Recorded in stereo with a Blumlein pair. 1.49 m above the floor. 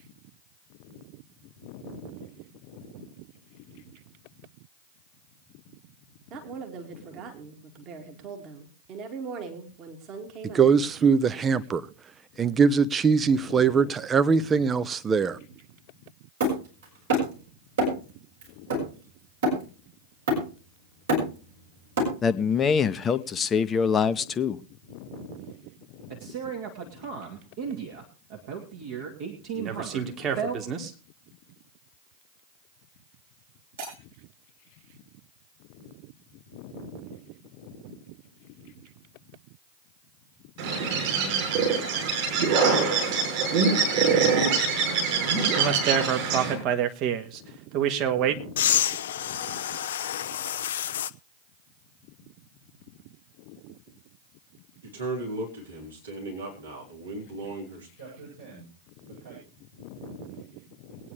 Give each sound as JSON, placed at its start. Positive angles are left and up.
{"t": 6.3, "sound": "a woman speaking", "azimuth_deg": -35, "distance_m": 2.5}
{"t": 10.4, "sound": "a man speaking", "azimuth_deg": -20, "distance_m": 0.7}
{"t": 16.4, "sound": "hammering", "azimuth_deg": -65, "distance_m": 6.0}
{"t": 22.2, "sound": "a man speaking", "azimuth_deg": 20, "distance_m": 0.8}
{"t": 26.1, "sound": "a man speaking", "azimuth_deg": -50, "distance_m": 2.5}
{"t": 29.6, "sound": "a man speaking", "azimuth_deg": -30, "distance_m": 2.0}
{"t": 33.8, "sound": "breaking glass", "azimuth_deg": -60, "distance_m": 7.5}
{"t": 40.6, "sound": "a bird", "azimuth_deg": -50, "distance_m": 6.5}
{"t": 45.5, "sound": "a man speaking", "azimuth_deg": -40, "distance_m": 1.6}
{"t": 48.6, "sound": "breathing", "azimuth_deg": 60, "distance_m": 0.5}
{"t": 54.8, "sound": "a man speaking", "azimuth_deg": -70, "distance_m": 4.5}
{"t": 58.0, "sound": "a man speaking", "azimuth_deg": -70, "distance_m": 9.0}